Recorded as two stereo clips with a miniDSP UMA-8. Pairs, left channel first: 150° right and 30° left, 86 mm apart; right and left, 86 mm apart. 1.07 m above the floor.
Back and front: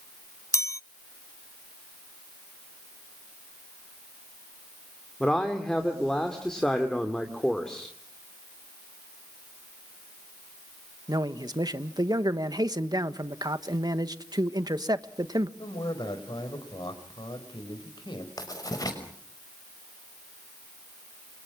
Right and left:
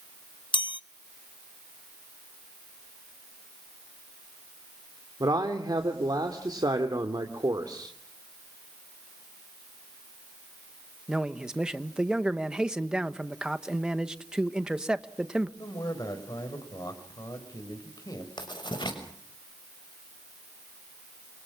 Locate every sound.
0.5 s a chime: 100° right, 0.6 m
5.2 s a man speaking: 125° left, 2.5 m
11.1 s a man speaking: 10° left, 1.2 m
15.6 s a man speaking: 130° right, 4 m
18.4 s writing: 110° right, 5.5 m